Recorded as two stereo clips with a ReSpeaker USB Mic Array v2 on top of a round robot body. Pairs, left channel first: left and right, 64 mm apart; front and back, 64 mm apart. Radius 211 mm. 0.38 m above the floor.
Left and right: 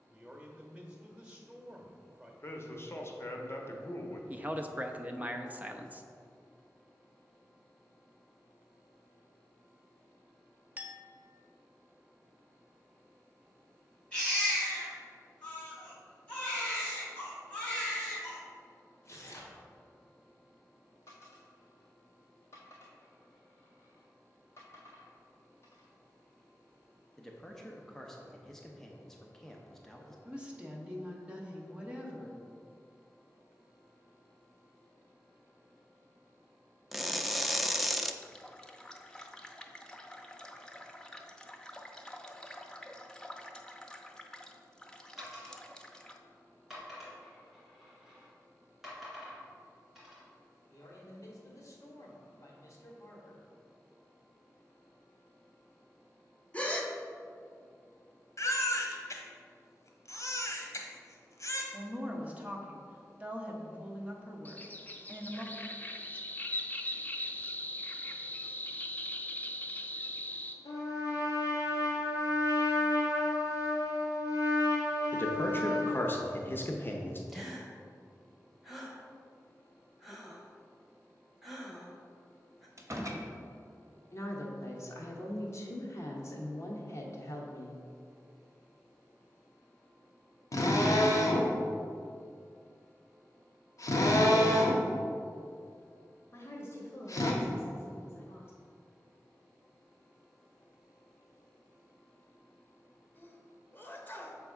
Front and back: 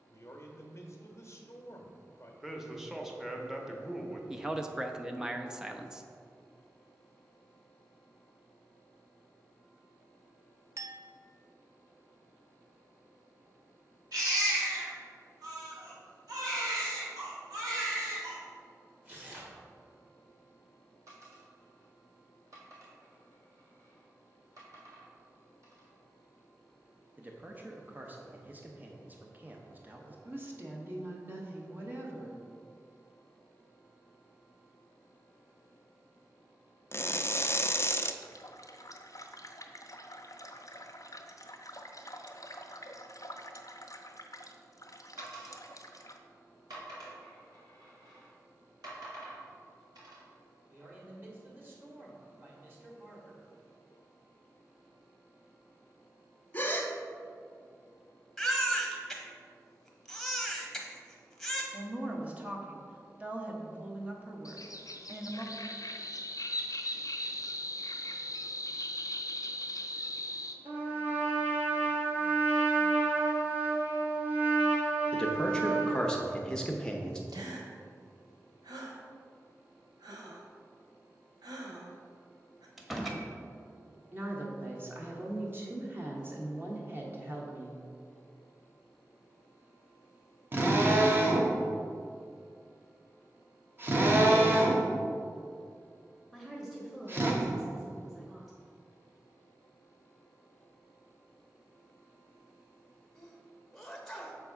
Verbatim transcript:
We are in the midst of the storm, cried Bez the saucepan that the gruel would. He held his breath in admiring silence. The departure of Carson and his companions from camp was doubtless was standing on nothing whatever. We are in the midst of the storm, cried Mister Parker. While Nora was talking, Belle had been folding up her work, and in a moment... The departure of Carson and his companions... Out of the place, I have only two hands and one head to help me. My heart is too full of words to say something as I ought.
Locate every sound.
0.1 s a man speaking: 20° right, 1.1 m
2.4 s a man speaking: 100° left, 1.2 m
4.3 s a man speaking: 115° right, 0.8 m
10.8 s a clink: 150° right, 0.6 m
14.1 s a baby crying: 165° left, 2.5 m
19.1 s tearing paper: 125° left, 2.0 m
21.1 s a dropped coin: 140° left, 1.1 m
27.2 s a man speaking: 170° left, 1.0 m
30.2 s a woman speaking: 150° right, 1.5 m
36.9 s crushing: straight ahead, 0.6 m
38.2 s a running tap: 15° left, 0.7 m
45.2 s a dropped coin: 175° right, 2 m
50.7 s a man speaking: 125° left, 2 m
56.5 s a gasp: 40° left, 1.4 m
58.4 s a baby crying: 85° left, 1.2 m
61.7 s a woman speaking: 135° right, 1.3 m
64.5 s a bird: 25° left, 0.6 m
70.7 s a trumpet: 120° left, 0.8 m
75.1 s a man speaking: 70° left, 0.9 m
77.3 s a gasp: 175° right, 0.9 m
82.8 s a door slam: 95° right, 1.2 m
84.1 s a woman speaking: 130° left, 1.5 m
90.5 s a drill: 125° left, 1.0 m
96.3 s a woman speaking: 95° left, 1.4 m
103.2 s a sneeze: 80° left, 1.2 m